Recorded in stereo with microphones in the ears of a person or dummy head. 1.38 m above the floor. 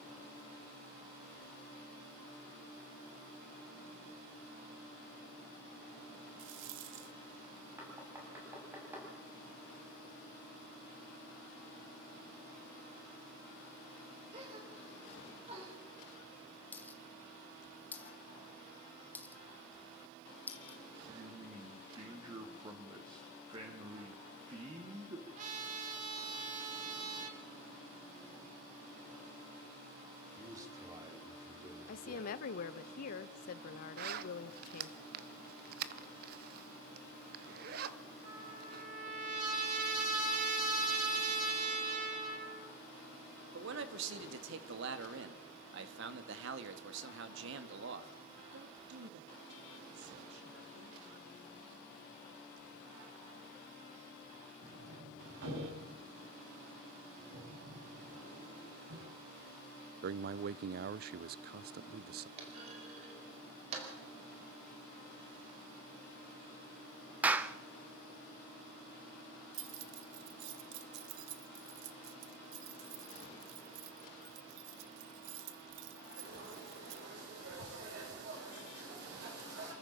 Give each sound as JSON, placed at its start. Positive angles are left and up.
{"t": 6.4, "sound": "a rattle", "side_deg": -75, "distance_m": 0.8}
{"t": 7.8, "sound": "knocking", "side_deg": -10, "distance_m": 6.0}
{"t": 14.3, "sound": "a gasp", "side_deg": -35, "distance_m": 6.0}
{"t": 16.7, "sound": "a dropped coin", "side_deg": 10, "distance_m": 1.3}
{"t": 21.1, "sound": "a man speaking", "side_deg": -25, "distance_m": 2.0}
{"t": 25.4, "sound": "a trumpet", "side_deg": -45, "distance_m": 3.5}
{"t": 30.4, "sound": "a man speaking", "side_deg": -20, "distance_m": 4.0}
{"t": 31.9, "sound": "a woman speaking", "side_deg": 50, "distance_m": 0.9}
{"t": 34.0, "sound": "a zipper", "side_deg": -55, "distance_m": 0.9}
{"t": 38.2, "sound": "a trumpet", "side_deg": -50, "distance_m": 8.0}
{"t": 43.5, "sound": "a man speaking", "side_deg": -75, "distance_m": 1.9}
{"t": 48.5, "sound": "a woman speaking", "side_deg": -65, "distance_m": 3.0}
{"t": 54.6, "sound": "a sliding door", "side_deg": -85, "distance_m": 8.5}
{"t": 60.0, "sound": "a man speaking", "side_deg": -55, "distance_m": 0.6}
{"t": 62.4, "sound": "a clunk", "side_deg": -40, "distance_m": 4.5}
{"t": 67.2, "sound": "a clap", "side_deg": -5, "distance_m": 0.6}
{"t": 69.5, "sound": "keys jangling", "side_deg": -70, "distance_m": 1.4}
{"t": 76.2, "sound": "frying", "side_deg": -65, "distance_m": 5.0}